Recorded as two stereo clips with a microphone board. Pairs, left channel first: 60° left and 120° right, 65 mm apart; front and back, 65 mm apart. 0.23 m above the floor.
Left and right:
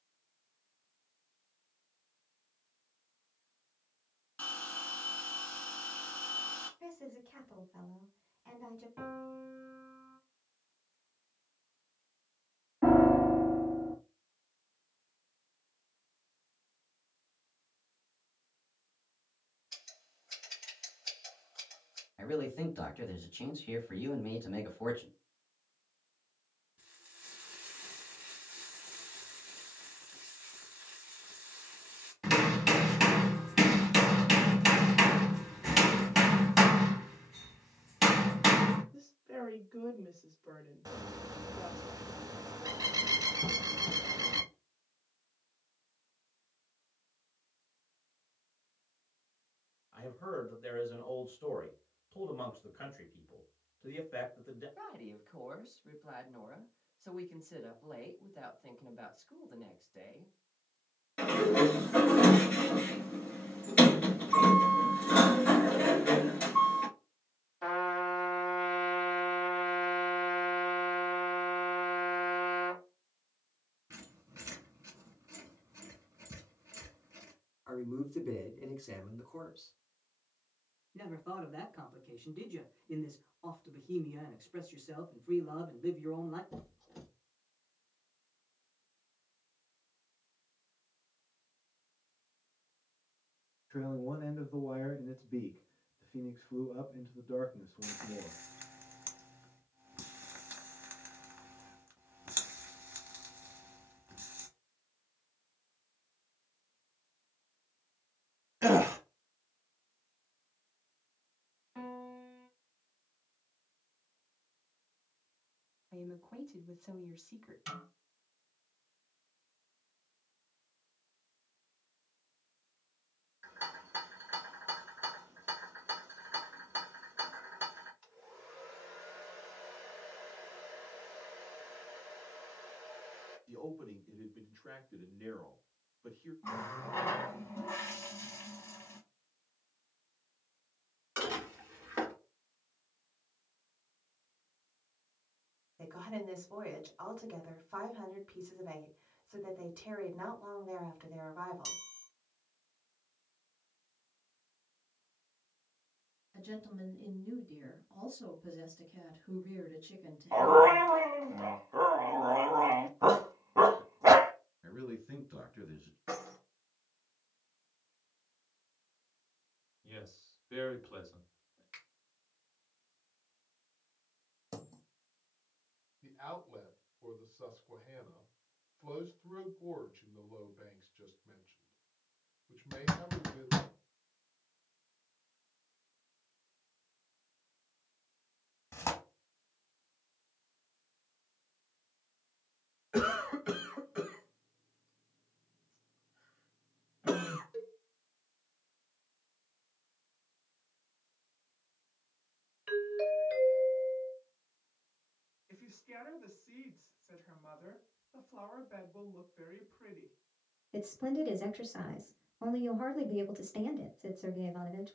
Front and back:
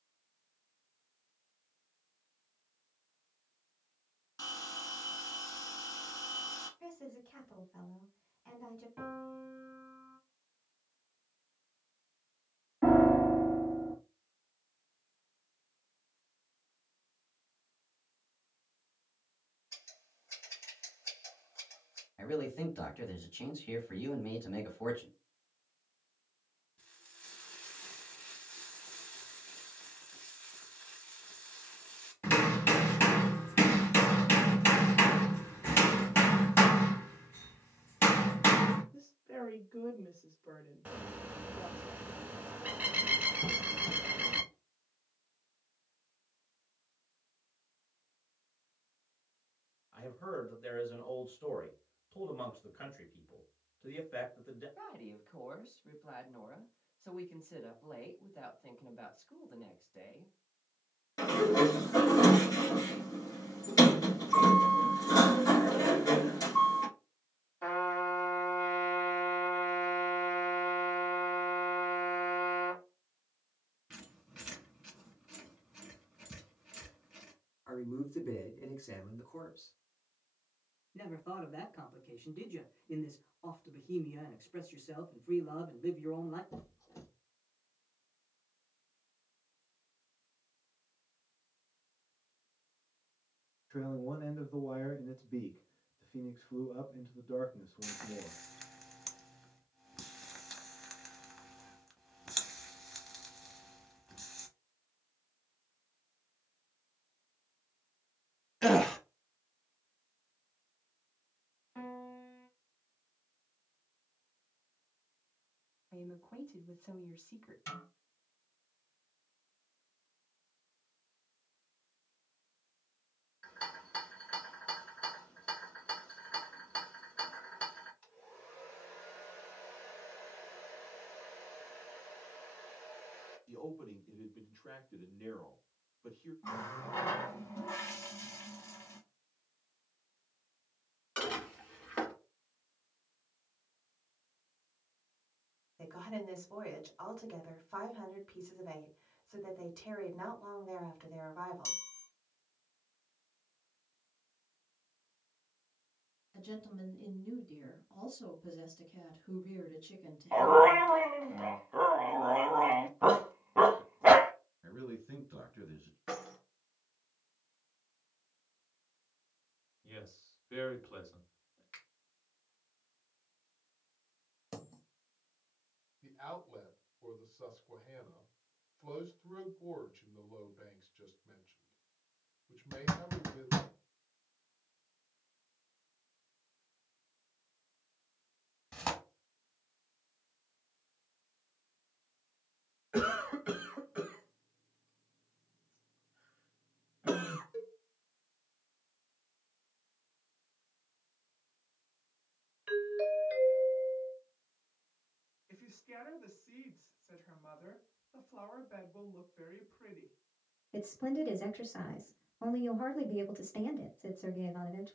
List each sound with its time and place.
4.4 s a bell: 5° right, 0.8 m
6.8 s a woman speaking: 60° right, 1.7 m
9.0 s a piano: 135° right, 1.2 m
12.8 s a piano: 85° right, 2 m
19.7 s scissors: 25° right, 2 m
22.2 s a man speaking: 25° left, 1.8 m
26.8 s frying: 65° right, 0.8 m
32.2 s hammering: 35° right, 1.0 m
38.9 s a woman speaking: 35° right, 1.6 m
40.9 s a bird: 110° right, 0.7 m
43.4 s a squeak: straight ahead, 0.5 m
49.9 s a man speaking: 50° left, 1.8 m
54.8 s a woman speaking: 30° right, 1.0 m
61.2 s a sliding door: 10° right, 1.3 m
67.6 s a trumpet: 20° right, 1.7 m
73.9 s a squeak: 90° right, 1.5 m
77.7 s a man speaking: 30° right, 2.5 m
80.9 s a man speaking: 40° right, 1.8 m
86.5 s a squeak: 35° right, 1.0 m
93.7 s a man speaking: 45° left, 1.2 m
97.8 s frying: 85° right, 0.7 m
108.6 s a gasp: 80° right, 0.5 m
111.8 s a piano: 50° right, 1.3 m
115.9 s a woman speaking: 40° right, 1.1 m
117.7 s a snare drum: 35° right, 2.5 m
123.4 s a rattle: 70° right, 0.9 m
128.0 s a hair dryer: 60° right, 1.7 m
133.5 s a man speaking: 65° right, 2.0 m
136.4 s a running tap: 25° left, 0.9 m
141.2 s dishes clattering: 70° right, 1.9 m
145.8 s a woman speaking: 90° right, 1.2 m
151.7 s a chime: 30° right, 1.4 m
156.3 s a woman speaking: 75° right, 2.5 m
160.3 s a dog barking: 115° right, 0.6 m
164.6 s a man speaking: 170° right, 1.4 m
166.1 s keys jangling: 100° right, 1.5 m
169.8 s a man speaking: 35° right, 1.7 m
171.7 s a finger snap: 60° right, 1.8 m
174.5 s a dropped coin: 95° right, 0.9 m
176.0 s a man speaking: 110° right, 1.3 m
182.7 s a zipper: 165° left, 1.2 m
188.7 s tearing paper: 70° left, 0.7 m
192.9 s a cough: 170° right, 1.2 m
197.5 s a cowbell: 10° right, 0.6 m
202.7 s a doorbell: 140° right, 1.7 m
205.5 s a woman speaking: 5° left, 1.7 m
210.7 s a woman speaking: 50° right, 1.6 m